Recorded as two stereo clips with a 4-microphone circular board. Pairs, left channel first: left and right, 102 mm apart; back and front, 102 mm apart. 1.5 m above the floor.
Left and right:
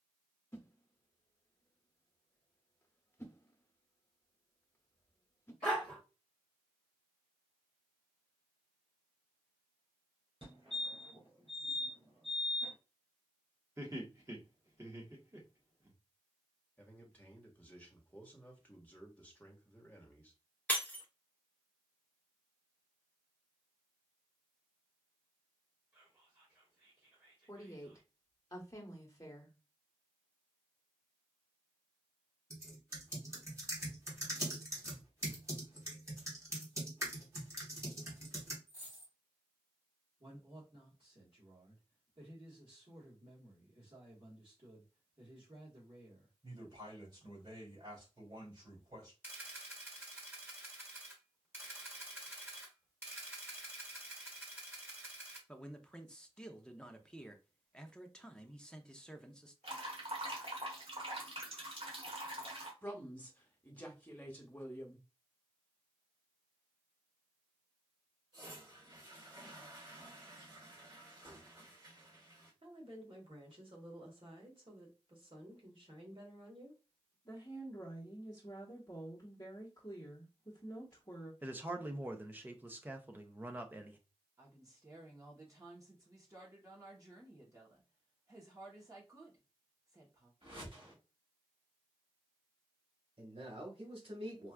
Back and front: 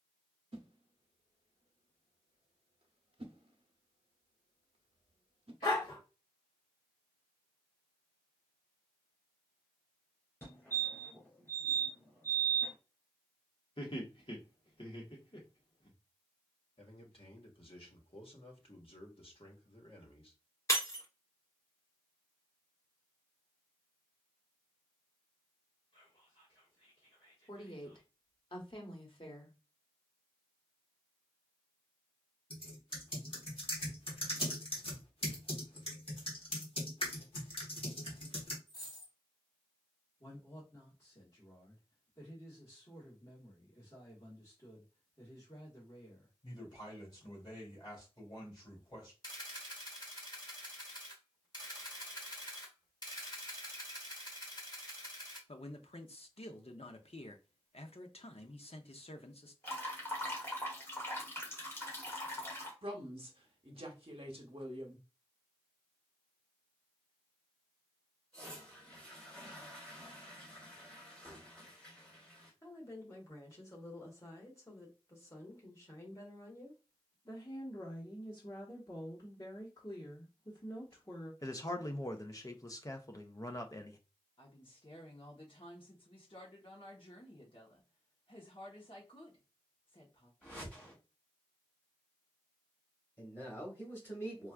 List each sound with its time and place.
0.5 s a whoosh: 25° left, 0.7 m
5.6 s a dog barking: 170° left, 1.5 m
10.4 s a fire alarm: 115° right, 2 m
13.8 s laughter: 150° right, 1.3 m
16.8 s a man speaking: 165° left, 1.1 m
20.7 s breaking glass: 155° left, 0.9 m
25.9 s whispering: 155° right, 1.5 m
27.5 s a woman speaking: 145° left, 1.1 m
32.5 s typing on a keyboard: 150° right, 1.2 m
38.7 s a dropped coin: 145° right, 2 m
40.2 s a man speaking: 120° right, 1.5 m
46.4 s a man speaking: 135° right, 2.5 m
49.2 s a camera shutter: 150° right, 1.9 m
55.5 s a man speaking: 170° left, 0.6 m
59.6 s dripping: 115° right, 1.3 m
62.8 s a woman speaking: 15° left, 0.8 m
68.3 s a toilet flushing: 105° right, 1.6 m
72.6 s a woman speaking: 120° right, 1.3 m
77.2 s a woman speaking: 135° left, 1.0 m
81.4 s a man speaking: 150° right, 0.5 m
84.4 s a woman speaking: 145° right, 1.0 m
90.4 s a whoosh: 110° right, 3 m
93.2 s a man speaking: 110° right, 1.8 m